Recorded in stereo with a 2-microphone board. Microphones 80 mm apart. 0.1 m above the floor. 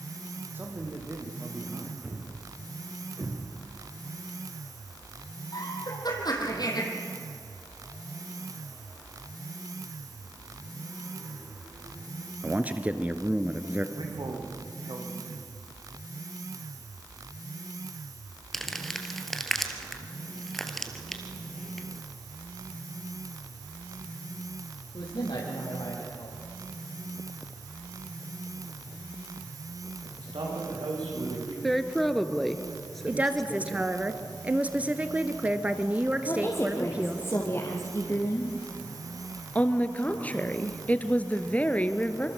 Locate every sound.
0.5 s a man speaking: 25° right (ahead or behind), 5 m
2.0 s a thud: 25° right (ahead or behind), 3.5 m
5.5 s laughter: 55° left (ahead or behind), 4 m
12.4 s a man speaking: 20° right (ahead or behind), 1.3 m
13.9 s a man speaking: 65° right (ahead or behind), 6 m
18.5 s crumpling: 5° left (ahead or behind), 2 m
24.9 s a man speaking: 70° left (ahead or behind), 4.5 m
30.2 s a man speaking: 80° right, 10 m
31.6 s a woman speaking: 5° left (ahead or behind), 1.2 m
33.1 s a woman speaking: 15° right (ahead or behind), 1.4 m
36.3 s a woman speaking: 30° left (ahead or behind), 3 m
39.5 s a woman speaking: 20° left (ahead or behind), 1.4 m